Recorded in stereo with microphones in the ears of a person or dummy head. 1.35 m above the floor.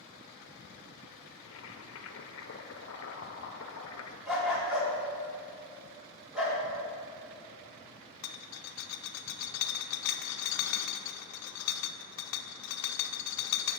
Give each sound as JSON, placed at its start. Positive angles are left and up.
{"t": 1.4, "sound": "boiling", "side_deg": 70, "distance_m": 0.7}
{"t": 4.3, "sound": "a dog barking", "side_deg": 0, "distance_m": 1.5}
{"t": 8.2, "sound": "a rattle", "side_deg": 85, "distance_m": 0.6}